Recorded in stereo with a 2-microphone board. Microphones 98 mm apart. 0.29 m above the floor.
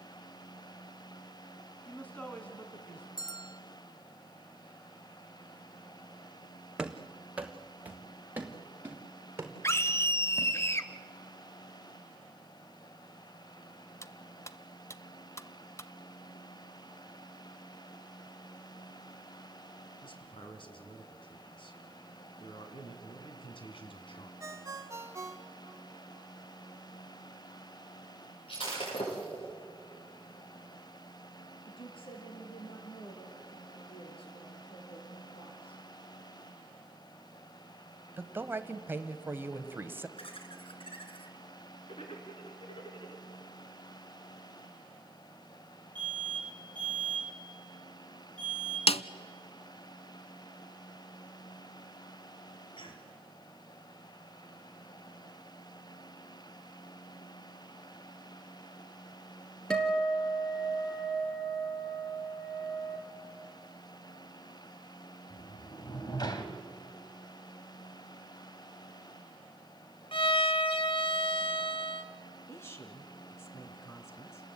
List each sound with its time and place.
1.9 s a woman speaking: 15° left (ahead or behind), 3.5 m
3.2 s a bell: 45° left (ahead or behind), 1.0 m
6.8 s running footsteps: 10° right (ahead or behind), 1.7 m; by 10.5 s 25° right (ahead or behind), 4.5 m
9.6 s a scream: 25° left (ahead or behind), 1.2 m
14.0 s cutlery clinking: 30° left (ahead or behind), 0.7 m
20.0 s a man speaking: 60° left (ahead or behind), 3 m
24.4 s a ringtone: 30° right (ahead or behind), 1.4 m
28.5 s breaking glass: 65° left (ahead or behind), 9.5 m
31.7 s a woman speaking: 65° left (ahead or behind), 6 m
38.2 s a man speaking: 20° right (ahead or behind), 1.4 m
40.2 s laughter: 70° left (ahead or behind), 4 m
46.0 s an alarm: 15° left (ahead or behind), 9 m
48.9 s a snare drum: 85° left, 0.6 m
52.8 s a cough: 55° left (ahead or behind), 3 m
59.7 s a guitar: 10° left (ahead or behind), 3 m
65.3 s a sliding door: 45° left (ahead or behind), 2.0 m
70.1 s a violin: 60° left (ahead or behind), 1.3 m
72.5 s a woman speaking: 25° left (ahead or behind), 3 m